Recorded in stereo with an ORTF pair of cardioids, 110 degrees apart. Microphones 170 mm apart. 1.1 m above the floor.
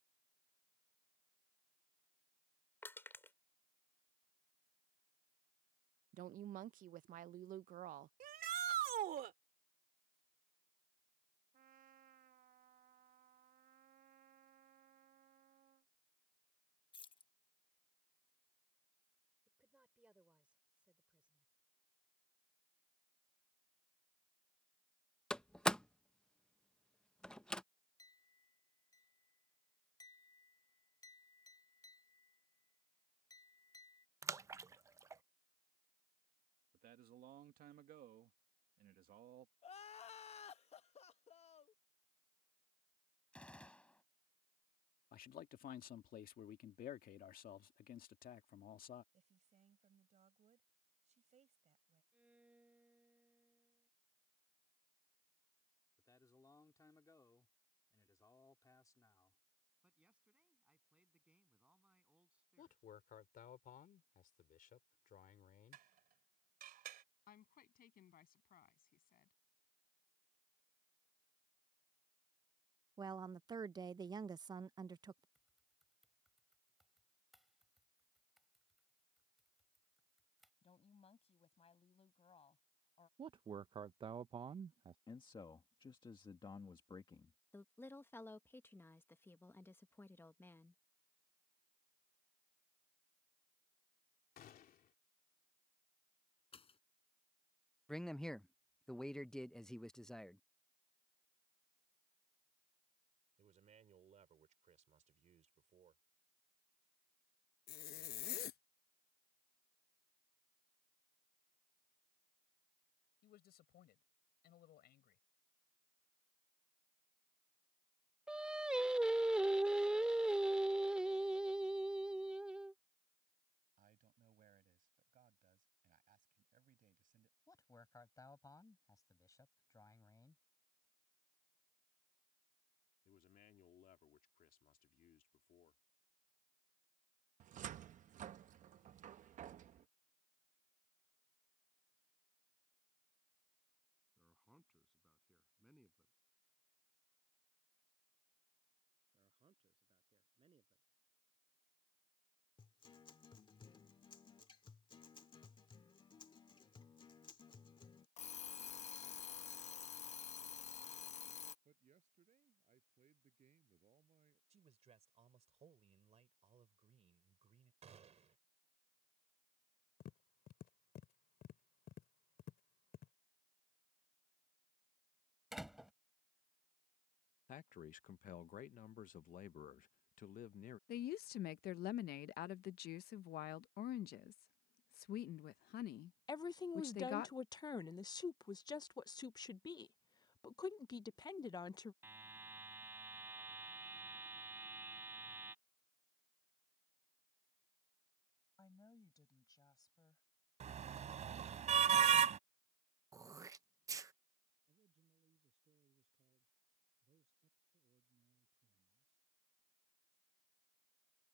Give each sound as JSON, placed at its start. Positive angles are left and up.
{"t": 2.8, "sound": "crushing", "azimuth_deg": 10}
{"t": 6.1, "sound": "a woman speaking", "azimuth_deg": -55}
{"t": 8.2, "sound": "a shout", "azimuth_deg": -60}
{"t": 11.5, "sound": "a trumpet", "azimuth_deg": -55}
{"t": 16.9, "sound": "keys jangling", "azimuth_deg": 30}
{"t": 19.5, "sound": "a woman speaking", "azimuth_deg": -10}
{"t": 25.3, "sound": "a door slam", "azimuth_deg": 5}
{"t": 28.0, "sound": "a clink", "azimuth_deg": 20}
{"t": 34.2, "sound": "a splash", "azimuth_deg": -20}
{"t": 36.7, "sound": "a man speaking", "azimuth_deg": -65}
{"t": 39.6, "sound": "crying", "azimuth_deg": 40}
{"t": 43.3, "sound": "a gunshot", "azimuth_deg": 5}
{"t": 45.1, "sound": "a man speaking", "azimuth_deg": 60}
{"t": 49.1, "sound": "a woman speaking", "azimuth_deg": -45}
{"t": 52.1, "sound": "a violin", "azimuth_deg": -10}
{"t": 56.0, "sound": "a man speaking", "azimuth_deg": 20}
{"t": 59.8, "sound": "a man speaking", "azimuth_deg": -5}
{"t": 62.6, "sound": "a man speaking", "azimuth_deg": 55}
{"t": 65.7, "sound": "dishes clattering", "azimuth_deg": -60}
{"t": 67.3, "sound": "a woman speaking", "azimuth_deg": 60}
{"t": 73.0, "sound": "a woman speaking", "azimuth_deg": -25}
{"t": 75.3, "sound": "typing on a keyboard", "azimuth_deg": 0}
{"t": 80.6, "sound": "a woman speaking", "azimuth_deg": 35}
{"t": 83.2, "sound": "a man speaking", "azimuth_deg": -30}
{"t": 85.1, "sound": "a man speaking", "azimuth_deg": 30}
{"t": 87.5, "sound": "a woman speaking", "azimuth_deg": 15}
{"t": 94.4, "sound": "a gunshot", "azimuth_deg": 60}
{"t": 96.5, "sound": "a pop", "azimuth_deg": 35}
{"t": 97.9, "sound": "a man speaking", "azimuth_deg": 5}
{"t": 103.4, "sound": "a man speaking", "azimuth_deg": -45}
{"t": 107.7, "sound": "a zipper", "azimuth_deg": 70}
{"t": 113.2, "sound": "a man speaking", "azimuth_deg": 70}
{"t": 118.3, "sound": "singing", "azimuth_deg": -5}
{"t": 123.8, "sound": "a man speaking", "azimuth_deg": -55}
{"t": 127.5, "sound": "a man speaking", "azimuth_deg": 20}
{"t": 133.1, "sound": "a man speaking", "azimuth_deg": 60}
{"t": 137.4, "sound": "a cupboard door", "azimuth_deg": -50}
{"t": 144.2, "sound": "a man speaking", "azimuth_deg": 0}
{"t": 149.1, "sound": "a man speaking", "azimuth_deg": -35}
{"t": 152.6, "sound": "a guitar", "azimuth_deg": 30}
{"t": 158.2, "sound": "an alarm clock", "azimuth_deg": 40}
{"t": 161.7, "sound": "a man speaking", "azimuth_deg": -45}
{"t": 164.5, "sound": "a man speaking", "azimuth_deg": -40}
{"t": 167.8, "sound": "a gunshot", "azimuth_deg": -40}
{"t": 170.0, "sound": "tapping", "azimuth_deg": 60}
{"t": 175.5, "sound": "a door slam", "azimuth_deg": 0}
{"t": 177.5, "sound": "a man speaking", "azimuth_deg": 55}
{"t": 180.9, "sound": "a woman speaking", "azimuth_deg": 70}
{"t": 186.3, "sound": "a woman speaking", "azimuth_deg": 25}
{"t": 192.0, "sound": "a buzzer", "azimuth_deg": -15}
{"t": 198.6, "sound": "a woman speaking", "azimuth_deg": 20}
{"t": 200.6, "sound": "a car horn", "azimuth_deg": -45}
{"t": 203.1, "sound": "throat clearing", "azimuth_deg": -20}
{"t": 204.7, "sound": "a man speaking", "azimuth_deg": -40}